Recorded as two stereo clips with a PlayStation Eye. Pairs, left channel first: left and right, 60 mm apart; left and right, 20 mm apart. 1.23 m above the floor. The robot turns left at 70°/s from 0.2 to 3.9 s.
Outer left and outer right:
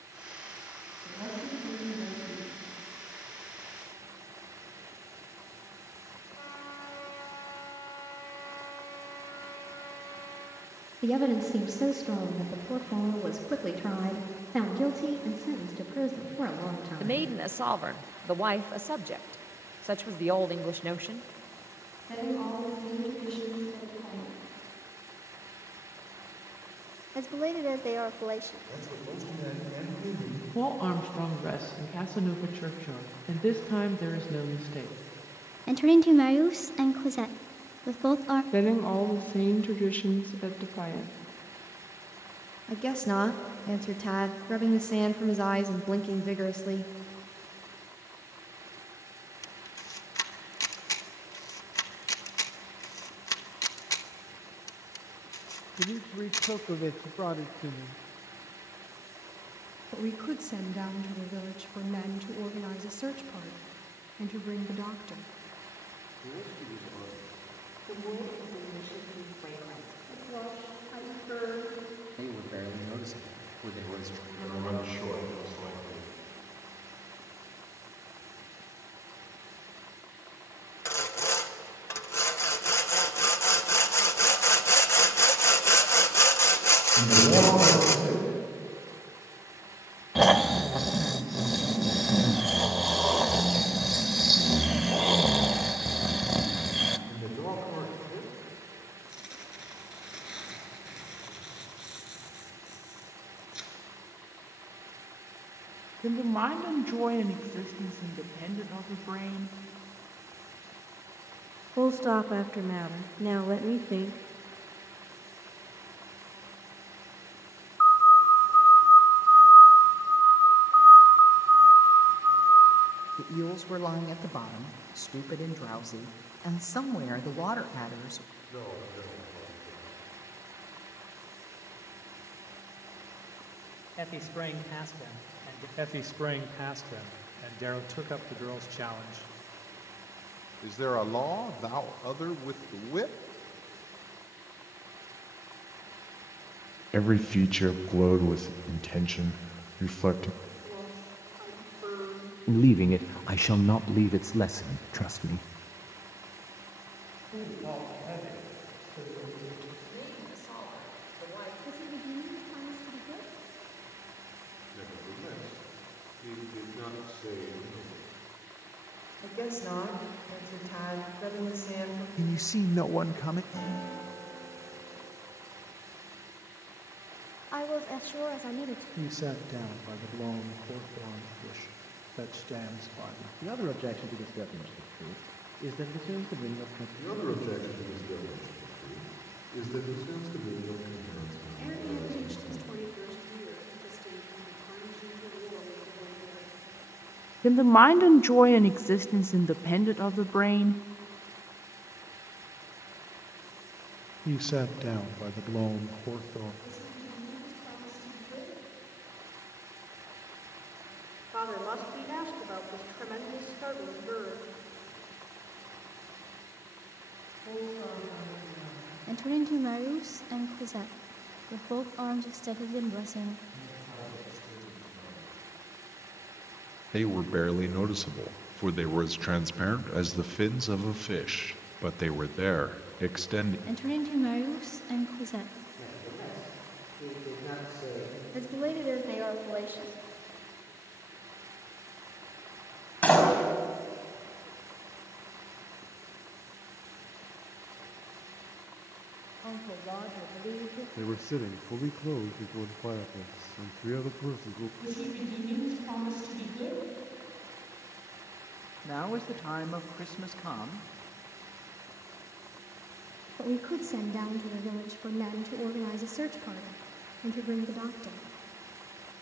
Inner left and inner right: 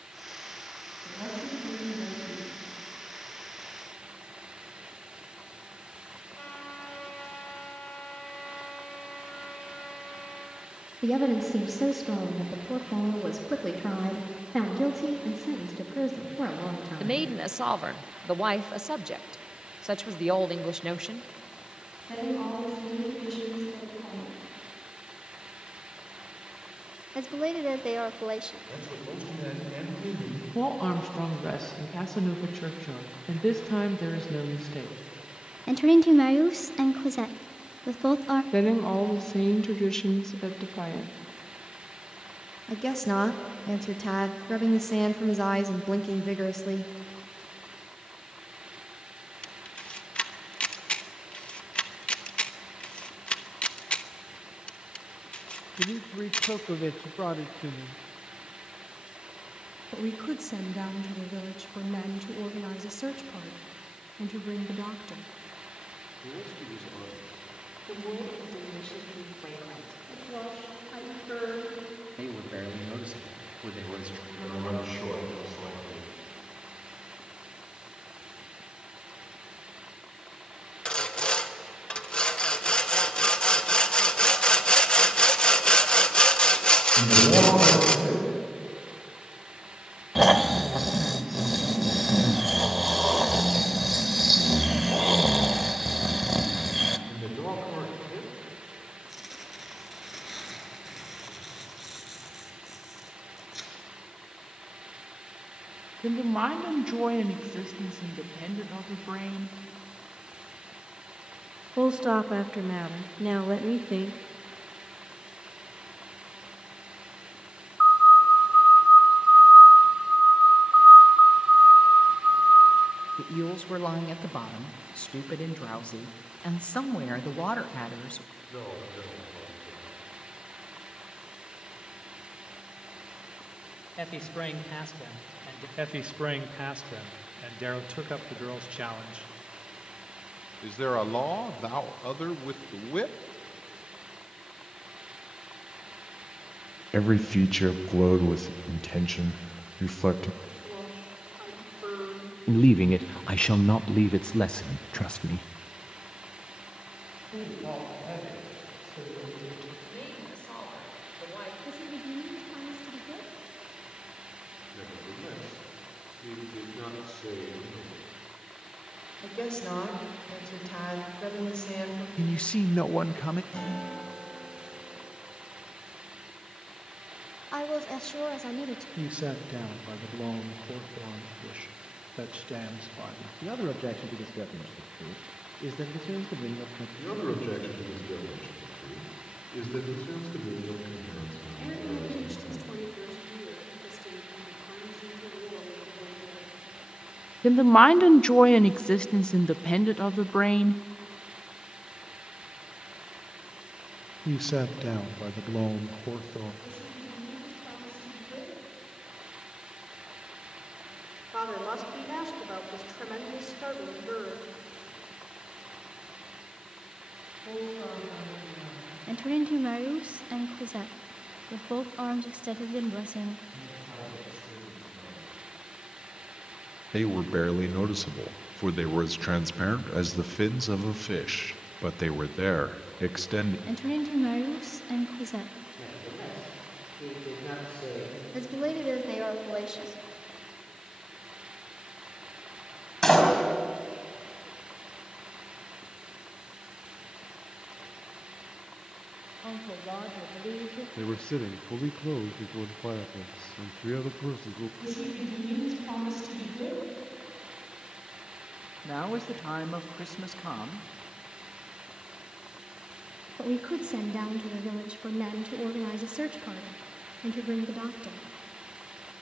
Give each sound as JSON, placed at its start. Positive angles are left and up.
{"t": 1.1, "sound": "a woman speaking", "azimuth_deg": -45, "distance_m": 7.5}
{"t": 6.4, "sound": "a trumpet", "side_deg": 75, "distance_m": 4.5}
{"t": 11.0, "sound": "a woman speaking", "side_deg": -5, "distance_m": 2.5}
{"t": 17.0, "sound": "a woman speaking", "side_deg": -35, "distance_m": 0.8}
{"t": 22.1, "sound": "a woman speaking", "side_deg": 10, "distance_m": 9.0}
{"t": 27.1, "sound": "a woman speaking", "side_deg": -45, "distance_m": 0.7}
{"t": 28.7, "sound": "a man speaking", "side_deg": -85, "distance_m": 5.0}
{"t": 30.6, "sound": "a woman speaking", "side_deg": 25, "distance_m": 1.5}
{"t": 35.7, "sound": "a woman speaking", "side_deg": -5, "distance_m": 0.5}
{"t": 38.5, "sound": "a woman speaking", "side_deg": 25, "distance_m": 1.6}
{"t": 42.7, "sound": "a woman speaking", "side_deg": 15, "distance_m": 1.4}
{"t": 49.4, "sound": "a camera shutter", "side_deg": 65, "distance_m": 1.0}
{"t": 55.8, "sound": "a man speaking", "side_deg": 65, "distance_m": 0.6}
{"t": 59.9, "sound": "a woman speaking", "side_deg": -15, "distance_m": 1.4}
{"t": 66.2, "sound": "a man speaking", "side_deg": 35, "distance_m": 3.0}
{"t": 67.9, "sound": "a woman speaking", "side_deg": 40, "distance_m": 4.0}
{"t": 70.1, "sound": "a woman speaking", "side_deg": 45, "distance_m": 3.5}
{"t": 72.2, "sound": "a man speaking", "side_deg": -85, "distance_m": 2.5}
{"t": 74.3, "sound": "a man speaking", "side_deg": -15, "distance_m": 8.0}
{"t": 80.8, "sound": "sawing", "side_deg": 50, "distance_m": 1.2}
{"t": 87.0, "sound": "a man speaking", "side_deg": -40, "distance_m": 6.0}
{"t": 90.2, "sound": "snoring", "side_deg": 0, "distance_m": 1.1}
{"t": 97.1, "sound": "a man speaking", "side_deg": 85, "distance_m": 4.5}
{"t": 99.1, "sound": "tearing paper", "side_deg": -15, "distance_m": 3.5}
{"t": 106.0, "sound": "a woman speaking", "side_deg": -40, "distance_m": 1.8}
{"t": 111.8, "sound": "a woman speaking", "side_deg": -45, "distance_m": 1.2}
{"t": 117.8, "sound": "a siren", "side_deg": 25, "distance_m": 3.0}
{"t": 123.2, "sound": "a woman speaking", "side_deg": 70, "distance_m": 1.1}
{"t": 128.5, "sound": "a man speaking", "side_deg": 65, "distance_m": 5.0}
{"t": 134.0, "sound": "a man speaking", "side_deg": 50, "distance_m": 1.7}
{"t": 135.8, "sound": "a man speaking", "side_deg": -70, "distance_m": 1.3}
{"t": 140.6, "sound": "a man speaking", "side_deg": 65, "distance_m": 0.9}
{"t": 146.9, "sound": "a man speaking", "side_deg": 10, "distance_m": 0.7}
{"t": 150.4, "sound": "a woman speaking", "side_deg": -85, "distance_m": 4.5}
{"t": 152.5, "sound": "a man speaking", "side_deg": 55, "distance_m": 0.5}
{"t": 157.3, "sound": "a woman speaking", "side_deg": -25, "distance_m": 7.0}
{"t": 159.8, "sound": "a woman speaking", "side_deg": 75, "distance_m": 5.5}
{"t": 161.7, "sound": "a woman speaking", "side_deg": -45, "distance_m": 2.0}
{"t": 164.7, "sound": "a man speaking", "side_deg": 20, "distance_m": 3.0}
{"t": 169.2, "sound": "a woman speaking", "side_deg": 40, "distance_m": 4.0}
{"t": 172.2, "sound": "a man speaking", "side_deg": 60, "distance_m": 0.7}
{"t": 173.5, "sound": "a guitar", "side_deg": 55, "distance_m": 5.5}
{"t": 177.5, "sound": "a woman speaking", "side_deg": 30, "distance_m": 1.2}
{"t": 179.0, "sound": "a man speaking", "side_deg": -70, "distance_m": 1.6}
{"t": 183.4, "sound": "a man speaking", "side_deg": -20, "distance_m": 1.2}
{"t": 187.0, "sound": "a man speaking", "side_deg": 80, "distance_m": 4.5}
{"t": 191.6, "sound": "a woman speaking", "side_deg": 5, "distance_m": 4.5}
{"t": 197.4, "sound": "a woman speaking", "side_deg": 45, "distance_m": 0.6}
{"t": 204.2, "sound": "a man speaking", "side_deg": 10, "distance_m": 1.0}
{"t": 206.6, "sound": "a woman speaking", "side_deg": 70, "distance_m": 6.5}
{"t": 211.3, "sound": "a woman speaking", "side_deg": -25, "distance_m": 3.5}
{"t": 217.4, "sound": "a woman speaking", "side_deg": 80, "distance_m": 7.5}
{"t": 219.1, "sound": "a woman speaking", "side_deg": -75, "distance_m": 0.8}
{"t": 223.5, "sound": "a man speaking", "side_deg": -75, "distance_m": 8.5}
{"t": 226.9, "sound": "a man speaking", "side_deg": -5, "distance_m": 0.8}
{"t": 233.7, "sound": "a woman speaking", "side_deg": 10, "distance_m": 1.4}
{"t": 235.8, "sound": "a man speaking", "side_deg": 60, "distance_m": 4.0}
{"t": 238.3, "sound": "a woman speaking", "side_deg": -35, "distance_m": 3.0}
{"t": 243.0, "sound": "a door slam", "side_deg": 25, "distance_m": 5.0}
{"t": 249.4, "sound": "a woman speaking", "side_deg": 35, "distance_m": 1.5}
{"t": 251.0, "sound": "a man speaking", "side_deg": 50, "distance_m": 0.6}
{"t": 254.8, "sound": "a woman speaking", "side_deg": -15, "distance_m": 8.0}
{"t": 258.8, "sound": "a man speaking", "side_deg": 15, "distance_m": 1.3}
{"t": 263.4, "sound": "a woman speaking", "side_deg": -60, "distance_m": 1.6}